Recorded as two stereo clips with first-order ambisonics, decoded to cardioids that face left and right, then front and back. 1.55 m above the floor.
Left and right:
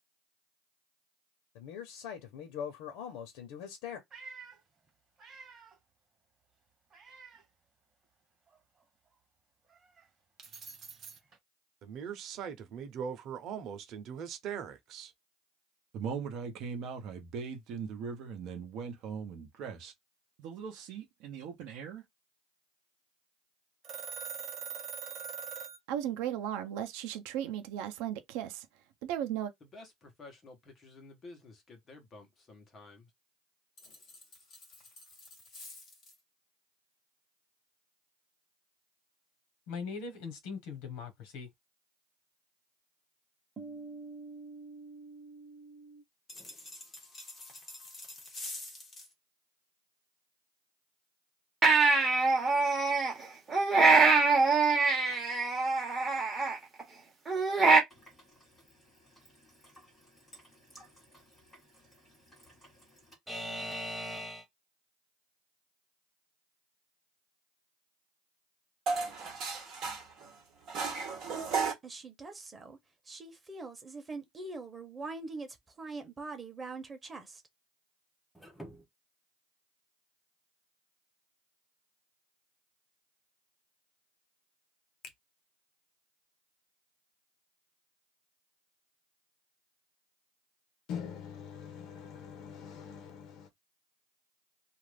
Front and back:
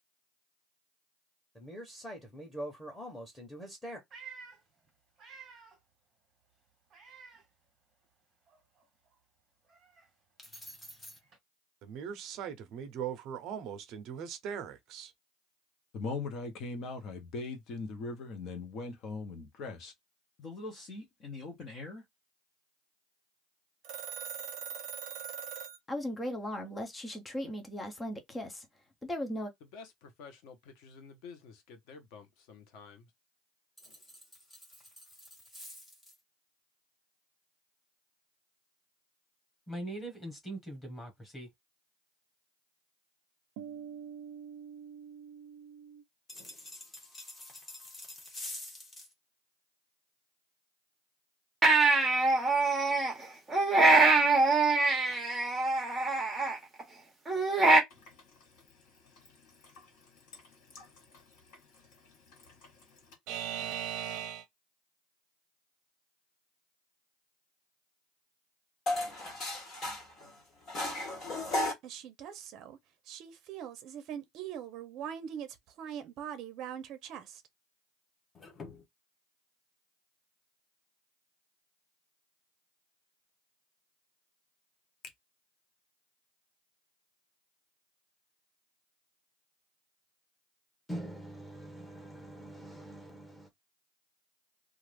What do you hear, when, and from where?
1.6 s a man speaking: 80° left, 0.8 m
4.1 s a cat meowing: 130° right, 1.5 m
10.4 s keys jangling: 75° right, 0.6 m
11.8 s a man speaking: 140° right, 0.6 m
15.9 s a man speaking: 50° right, 0.8 m
20.4 s a man speaking: 55° right, 0.8 m
23.8 s a phone ringing: 145° right, 0.8 m
25.9 s a woman speaking: 80° right, 0.6 m
29.6 s a man speaking: 20° left, 1.0 m
33.8 s a dropped coin: 65° left, 1.4 m
39.7 s a man speaking: 75° left, 1.1 m
43.6 s a guitar: 165° right, 0.5 m
46.3 s a dropped coin: 50° left, 0.8 m
51.6 s a baby crying: 120° right, 1.0 m
57.9 s a running tap: 5° left, 1.9 m
63.3 s a buzzer: straight behind, 0.6 m
68.9 s dishes clattering: 50° right, 1.5 m
71.8 s a woman speaking: 160° right, 0.6 m
78.3 s a squeak: straight ahead, 0.6 m
85.0 s a finger snap: 45° left, 0.6 m
90.9 s a microwave: 85° left, 0.6 m